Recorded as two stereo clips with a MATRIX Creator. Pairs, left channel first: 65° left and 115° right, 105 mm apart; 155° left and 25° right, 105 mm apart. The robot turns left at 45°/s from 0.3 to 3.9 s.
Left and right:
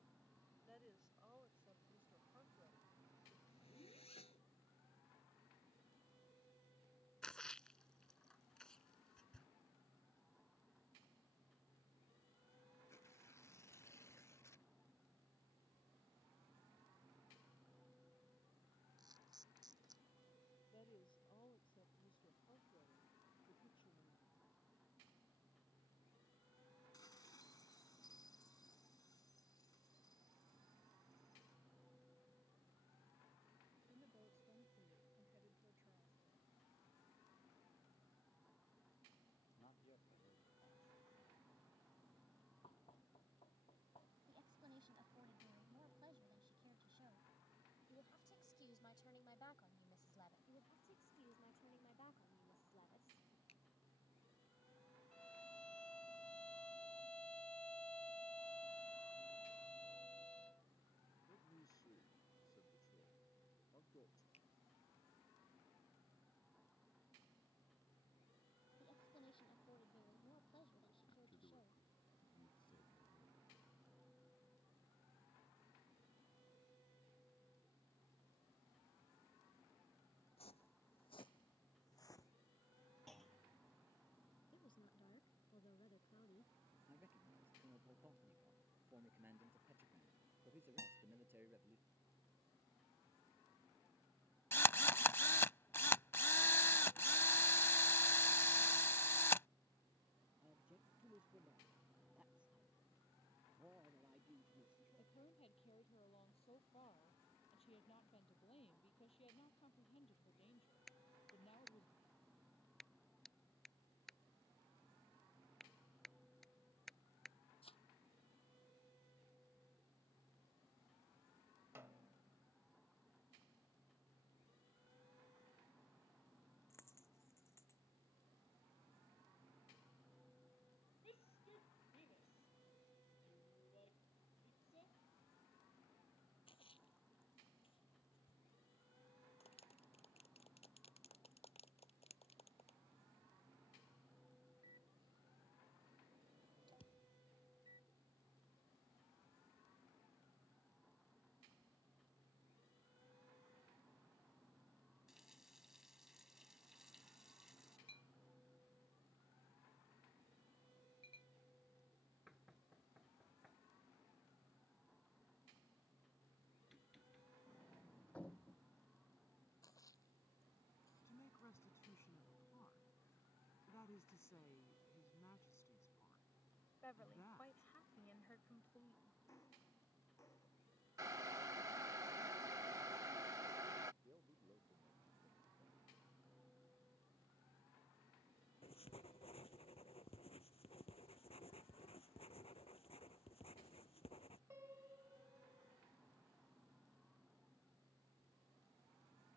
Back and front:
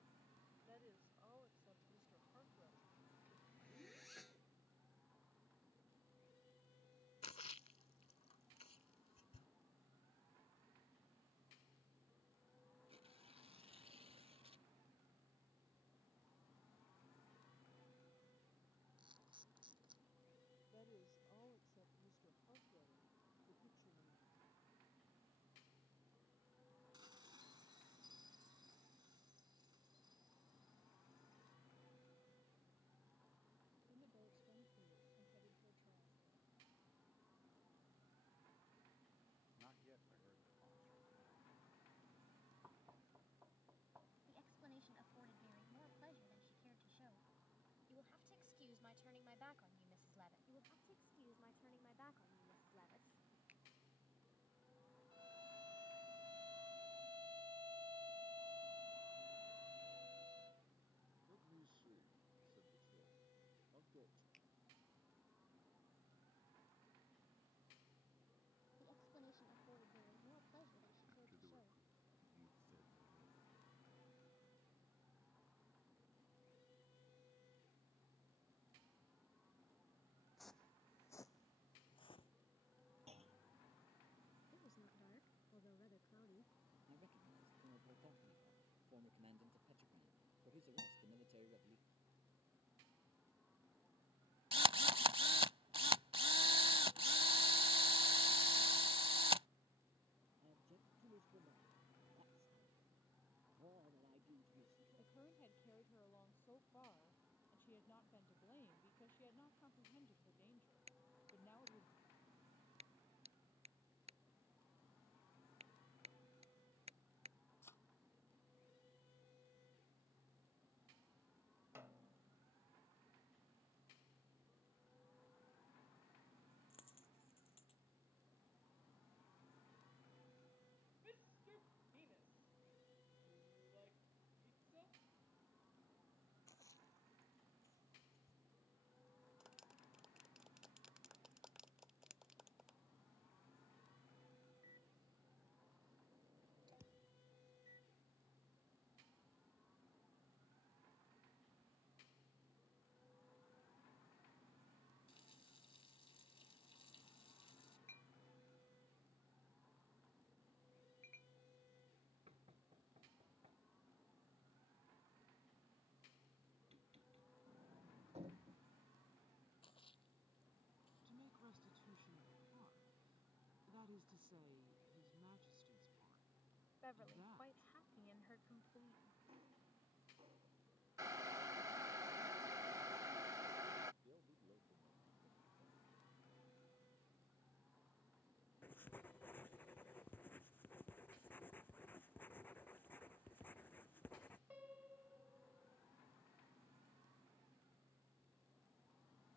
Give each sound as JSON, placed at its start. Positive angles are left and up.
{"t": 0.7, "sound": "a woman speaking", "azimuth_deg": -25}
{"t": 3.5, "sound": "a zipper", "azimuth_deg": 85}
{"t": 7.2, "sound": "a splash", "azimuth_deg": 150}
{"t": 12.9, "sound": "tearing paper", "azimuth_deg": 5}
{"t": 19.0, "sound": "a camera shutter", "azimuth_deg": -60}
{"t": 20.7, "sound": "a woman speaking", "azimuth_deg": 105}
{"t": 26.9, "sound": "dishes clattering", "azimuth_deg": 20}
{"t": 33.9, "sound": "a woman speaking", "azimuth_deg": -50}
{"t": 39.6, "sound": "a man speaking", "azimuth_deg": 60}
{"t": 42.6, "sound": "knocking", "azimuth_deg": 50}
{"t": 44.3, "sound": "a woman speaking", "azimuth_deg": -95}
{"t": 47.9, "sound": "a woman speaking", "azimuth_deg": 50}
{"t": 50.5, "sound": "a woman speaking", "azimuth_deg": 80}
{"t": 53.5, "sound": "a finger snap", "azimuth_deg": 50}
{"t": 55.1, "sound": "a violin", "azimuth_deg": -10}
{"t": 61.3, "sound": "a man speaking", "azimuth_deg": 15}
{"t": 64.3, "sound": "a finger snap", "azimuth_deg": 70}
{"t": 68.8, "sound": "a woman speaking", "azimuth_deg": 100}
{"t": 71.1, "sound": "a man speaking", "azimuth_deg": 40}
{"t": 80.4, "sound": "footsteps", "azimuth_deg": 65}
{"t": 83.1, "sound": "a clunk", "azimuth_deg": -20}
{"t": 84.5, "sound": "a woman speaking", "azimuth_deg": 105}
{"t": 86.9, "sound": "a man speaking", "azimuth_deg": -45}
{"t": 90.8, "sound": "a guitar", "azimuth_deg": -60}
{"t": 94.5, "sound": "a drill", "azimuth_deg": 0}
{"t": 100.4, "sound": "a man speaking", "azimuth_deg": -35}
{"t": 105.0, "sound": "a woman speaking", "azimuth_deg": 85}
{"t": 110.9, "sound": "a clap", "azimuth_deg": -20}
{"t": 117.6, "sound": "a thud", "azimuth_deg": 90}
{"t": 121.8, "sound": "a snare drum", "azimuth_deg": -70}
{"t": 126.7, "sound": "a dropped coin", "azimuth_deg": 130}
{"t": 131.0, "sound": "a shout", "azimuth_deg": 50}
{"t": 136.5, "sound": "a splash", "azimuth_deg": 100}
{"t": 139.4, "sound": "a clap", "azimuth_deg": 60}
{"t": 144.6, "sound": "a microwave", "azimuth_deg": -70}
{"t": 146.8, "sound": "a thud", "azimuth_deg": 40}
{"t": 155.1, "sound": "a running tap", "azimuth_deg": 165}
{"t": 157.9, "sound": "a clink", "azimuth_deg": 90}
{"t": 162.3, "sound": "knocking", "azimuth_deg": -25}
{"t": 167.5, "sound": "a sliding door", "azimuth_deg": -10}
{"t": 169.6, "sound": "a splash", "azimuth_deg": 125}
{"t": 171.1, "sound": "a woman speaking", "azimuth_deg": 5}
{"t": 176.8, "sound": "a woman speaking", "azimuth_deg": 110}
{"t": 179.3, "sound": "ticking", "azimuth_deg": 5}
{"t": 181.0, "sound": "boiling", "azimuth_deg": -70}
{"t": 184.0, "sound": "a man speaking", "azimuth_deg": -50}
{"t": 188.6, "sound": "writing", "azimuth_deg": 85}
{"t": 194.5, "sound": "a piano", "azimuth_deg": -85}